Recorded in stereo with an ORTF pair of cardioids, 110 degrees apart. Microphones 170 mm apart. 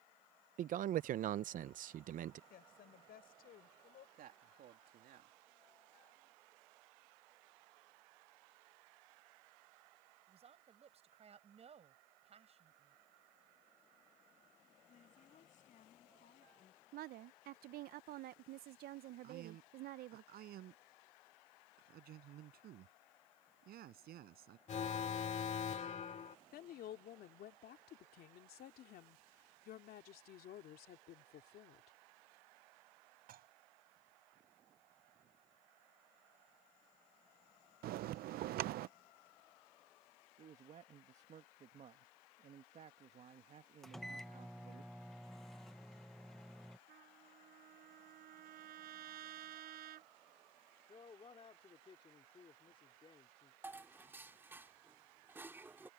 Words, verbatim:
Begone with your nonsense, you demented. Yes, and the best too. I love that board to now. It was on her lips to cry out no, passionately. Mother, after being up all night with Missus Jones and her baby, am, was not able to... I am a gentleman, too. Yes, yes. I... Then the old woman went back to the king and said to him, "Your Majesty's orders have been fulfilled." It was wet and besmirched with mud, and in fact was lying half in Run out to the kitchen and see if Missus Jones can...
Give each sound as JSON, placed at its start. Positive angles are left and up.
{"t": 0.6, "sound": "a man speaking", "azimuth_deg": -55}
{"t": 2.5, "sound": "a woman speaking", "azimuth_deg": 65}
{"t": 4.2, "sound": "a man speaking", "azimuth_deg": -60}
{"t": 10.3, "sound": "a woman speaking", "azimuth_deg": -40}
{"t": 14.9, "sound": "a woman speaking", "azimuth_deg": 50}
{"t": 16.9, "sound": "a woman speaking", "azimuth_deg": -65}
{"t": 19.2, "sound": "a man speaking", "azimuth_deg": -65}
{"t": 24.7, "sound": "an alarm", "azimuth_deg": 45}
{"t": 26.5, "sound": "a woman speaking", "azimuth_deg": 70}
{"t": 33.3, "sound": "dishes clattering", "azimuth_deg": -65}
{"t": 37.8, "sound": "a bell", "azimuth_deg": -70}
{"t": 40.4, "sound": "a man speaking", "azimuth_deg": -45}
{"t": 43.8, "sound": "a microwave", "azimuth_deg": 0}
{"t": 46.9, "sound": "a trumpet", "azimuth_deg": -65}
{"t": 50.9, "sound": "a man speaking", "azimuth_deg": 35}
{"t": 53.6, "sound": "dishes clattering", "azimuth_deg": -15}